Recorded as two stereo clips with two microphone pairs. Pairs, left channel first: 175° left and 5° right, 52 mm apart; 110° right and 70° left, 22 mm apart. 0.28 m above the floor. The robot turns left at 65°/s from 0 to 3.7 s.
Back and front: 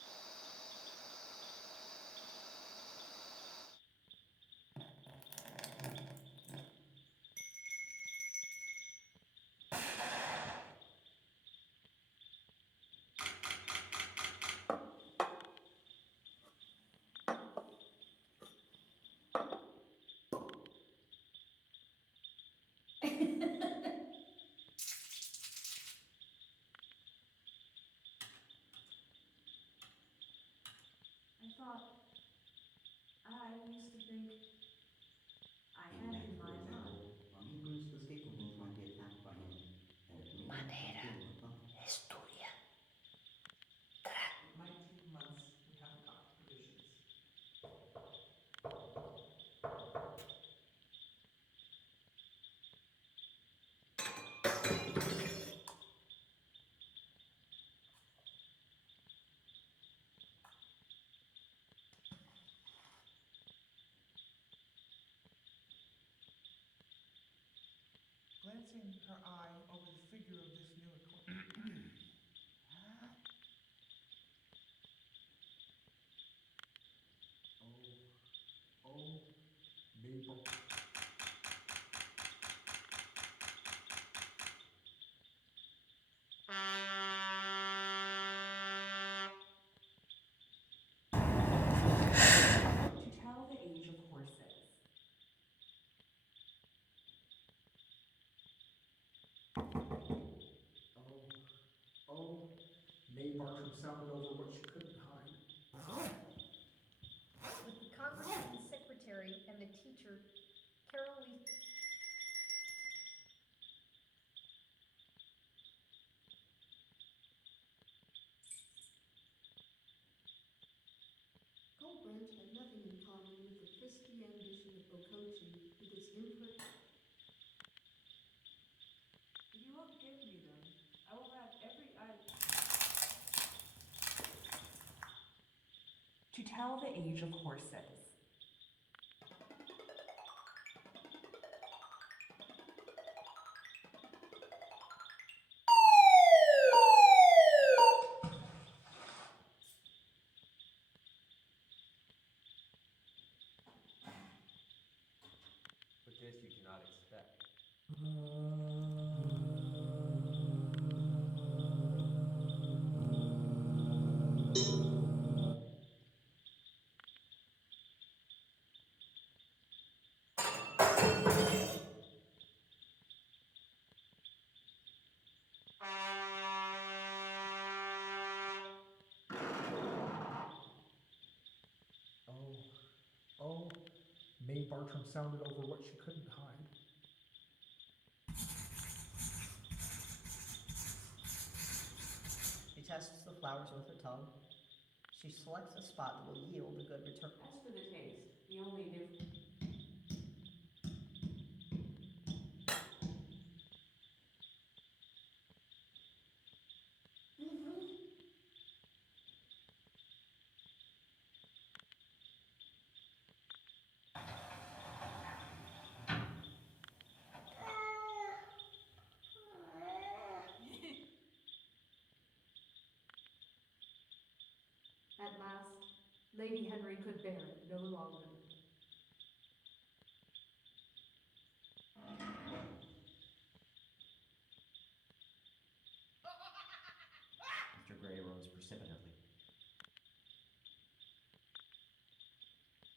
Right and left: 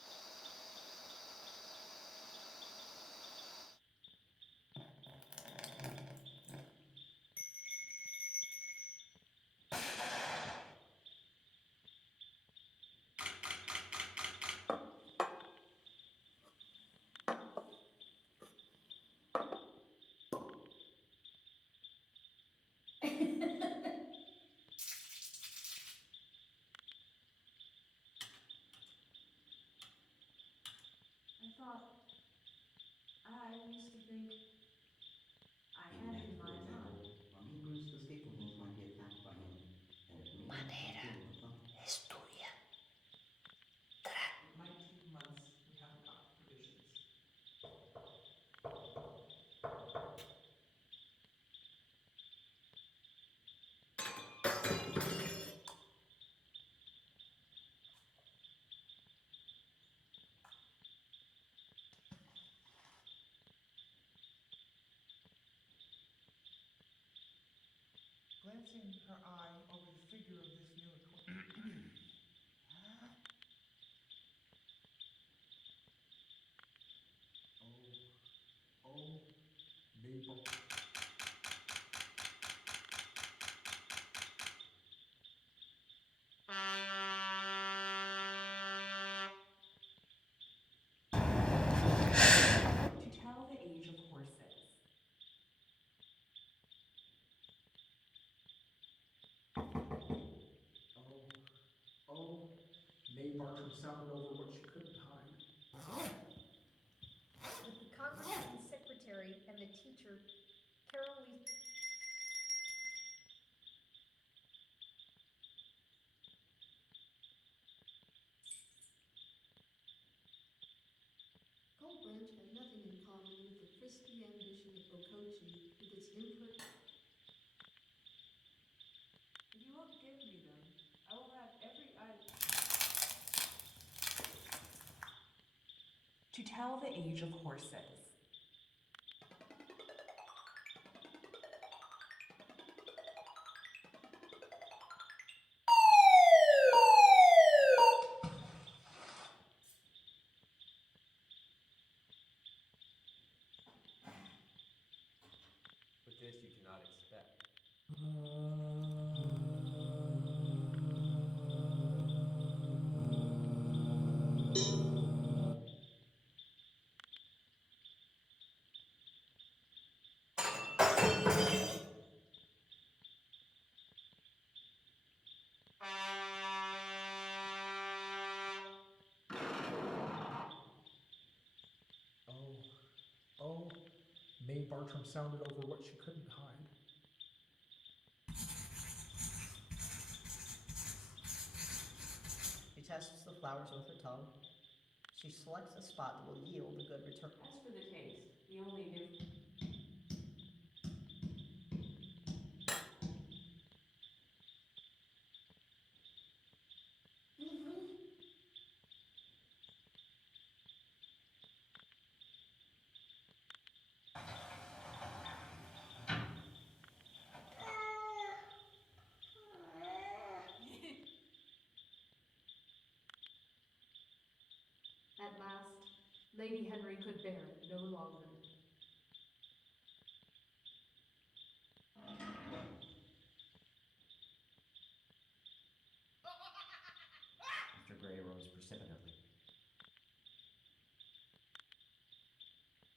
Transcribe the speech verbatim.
I thought, I used to think I had in my mind. Amigos, você como manter tanto a gente. Maneira estudia. In nineteen months, we haven't got provisions. Glancing her eye over the figure of this new acquaintance. oh, oh, Mabel. To tell the age of horses. Oh, May Bartram sounded over what she couldn't hide. With the congregation secretary and the teacher, Carol Lee. Cold Branch had nothing in common with the frisky ambition of Okochee, with its imprint. If you won't give me them, I will have every item. To tell the age of horses. But this you cannot expect. Oh, May Bartram sounded over what she couldn't hide. She tests the flowers with her tongue. She selects a spot that will yield a good return. As for the taste, the only difference. At last, Lady Henry could bear it no longer. Mister Gray rose precipitately.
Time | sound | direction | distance
4.8 | dripping | 95° left | 1.0 m
7.4 | a bell | 70° left | 2 m
9.7 | an explosion | 40° right | 0.8 m
13.2 | a camera shutter | 60° left | 1.4 m
14.7 | dishes clattering | 120° left | 0.6 m
20.3 | a pop | 10° right | 1.7 m
23.0 | a giggle | 115° right | 2.5 m
24.8 | crumpling | 100° left | 5 m
28.2 | typing on a keyboard | 10° right | 1.5 m
31.4 | a woman speaking | 130° right | 3.5 m
35.9 | a man speaking | 130° right | 5 m
40.5 | whispering | 150° left | 1.3 m
44.4 | a woman speaking | 150° right | 5.5 m
47.6 | knocking | 115° left | 5 m
50.2 | chopping | 145° left | 1.1 m
54.0 | breaking glass | 115° right | 0.9 m
55.7 | a splash | 145° right | 1.1 m
61.9 | a splash | 130° right | 0.9 m
68.4 | a woman speaking | 80° left | 1.5 m
71.3 | breathing | 125° left | 0.9 m
77.6 | a man speaking | 160° left | 2 m
80.5 | a camera shutter | 30° right | 0.7 m
86.5 | a trumpet | 120° right | 0.7 m
91.1 | breathing | 145° right | 0.6 m
93.0 | a woman speaking | 165° left | 3.5 m
99.6 | knocking | 20° left | 1.4 m
101.0 | a man speaking | 140° right | 4 m
105.7 | a zipper | 30° right | 1.2 m
107.6 | a woman speaking | 140° right | 1.3 m
111.5 | a bell | straight ahead | 1.6 m
118.4 | keys jangling | 140° right | 2.5 m
121.8 | a woman speaking | 165° left | 3 m
126.6 | cutlery clinking | 150° left | 1.3 m
129.5 | a woman speaking | 120° left | 3 m
132.3 | a crack | 25° right | 0.9 m
136.3 | a woman speaking | 140° left | 1.3 m
139.2 | a ringtone | 165° right | 2 m
145.7 | a fire alarm | 120° left | 2.5 m
148.0 | a splash | 150° left | 2.5 m
149.6 | keys jangling | 90° left | 4.5 m
153.7 | a cupboard door | 85° left | 4 m
156.1 | a man speaking | 150° left | 1.1 m
157.9 | singing | 20° right | 0.6 m
164.6 | a cowbell | 105° right | 6 m
170.4 | breaking glass | 20° left | 4.5 m
175.8 | a trumpet | 5° right | 3.5 m
179.3 | an explosion | 170° right | 1.7 m
182.3 | a man speaking | 160° left | 1.0 m
188.3 | writing | 120° left | 5 m
192.8 | a man speaking | 45° left | 1.4 m
197.4 | a woman speaking | 130° right | 6 m
199.2 | tapping | 140° right | 4.5 m
202.7 | cutlery clinking | 145° left | 0.5 m
207.4 | a child speaking | 175° left | 3.5 m
214.2 | a sliding door | 130° right | 1.1 m
217.5 | a cat meowing | 60° right | 3 m
220.6 | a giggle | 60° right | 1.1 m
225.2 | a woman speaking | 40° left | 4 m
231.9 | a drawer | 135° right | 5 m
236.2 | laughter | 10° left | 1.1 m
237.8 | a man speaking | 75° right | 1.3 m